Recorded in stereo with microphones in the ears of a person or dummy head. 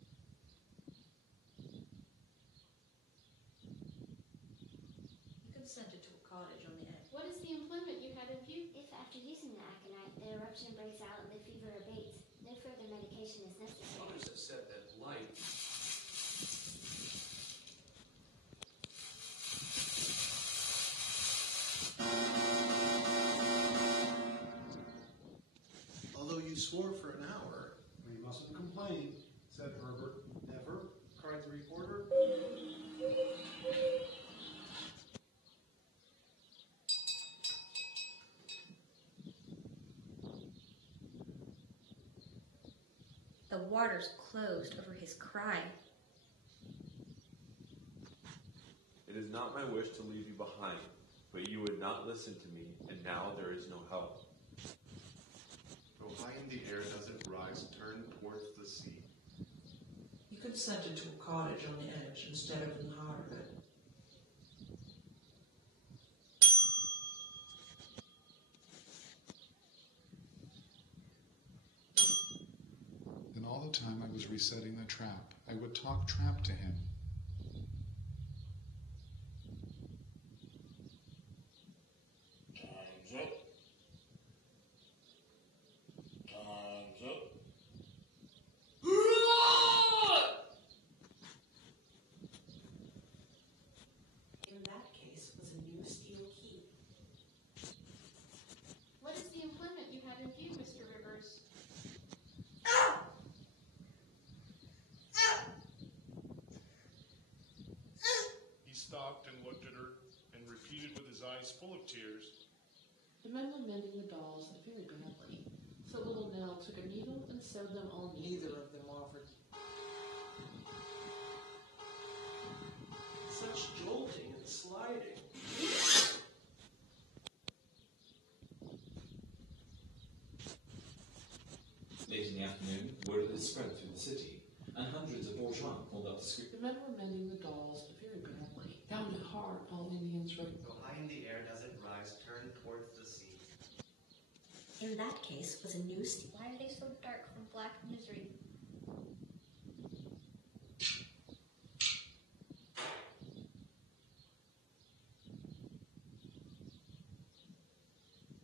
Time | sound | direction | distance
5.4 | a woman speaking | 50° left (ahead or behind) | 1.4 m
7.1 | a woman speaking | 15° left (ahead or behind) | 1.9 m
8.7 | a woman speaking | centre (ahead or behind) | 2 m
14.0 | a man speaking | 70° right (ahead or behind) | 2.5 m
15.3 | crumpling | 15° left (ahead or behind) | 0.6 m
22.0 | an alarm | 75° right (ahead or behind) | 2 m
26.1 | a man speaking | 75° right (ahead or behind) | 0.9 m
28.0 | a man speaking | 65° left (ahead or behind) | 1.1 m
30.4 | a man speaking | 65° right (ahead or behind) | 1.3 m
32.1 | a bird | 10° right (ahead or behind) | 0.5 m
36.9 | a bell | 40° right (ahead or behind) | 0.9 m
43.5 | a woman speaking | 60° right (ahead or behind) | 0.7 m
49.1 | a man speaking | 15° right (ahead or behind) | 0.8 m
56.0 | a man speaking | 85° right | 1.1 m
60.3 | a woman speaking | 25° right (ahead or behind) | 2 m
66.4 | a bell | 55° right (ahead or behind) | 1.7 m
73.3 | a man speaking | 50° left (ahead or behind) | 0.5 m
75.9 | an explosion | 45° right (ahead or behind) | 1.7 m
82.5 | a man speaking | 15° left (ahead or behind) | 1.2 m
88.8 | a shout | 5° left (ahead or behind) | 2.5 m
94.5 | a woman speaking | 85° right | 2.5 m
99.0 | a woman speaking | 20° left (ahead or behind) | 1.3 m
102.7 | a shout | 55° left (ahead or behind) | 0.6 m
108.7 | a man speaking | 5° right (ahead or behind) | 0.7 m
113.2 | a woman speaking | 20° right (ahead or behind) | 0.6 m
118.2 | a woman speaking | 25° left (ahead or behind) | 0.5 m
119.5 | a buzzer | 25° left (ahead or behind) | 0.6 m
123.3 | a woman speaking | 75° right (ahead or behind) | 1.9 m
125.3 | a zipper | centre (ahead or behind) | 0.6 m
128.9 | an explosion | 55° left (ahead or behind) | 0.6 m
132.1 | a man speaking | 60° right (ahead or behind) | 1.3 m
136.5 | a woman speaking | 75° right (ahead or behind) | 1.4 m
138.9 | a woman speaking | 30° left (ahead or behind) | 1.4 m
140.6 | a man speaking | 75° right (ahead or behind) | 2.5 m
144.8 | a woman speaking | 60° left (ahead or behind) | 0.9 m
146.3 | a woman speaking | 40° right (ahead or behind) | 1.2 m
150.8 | ticking | 35° right (ahead or behind) | 1.4 m
152.8 | a gunshot | 75° right (ahead or behind) | 2.5 m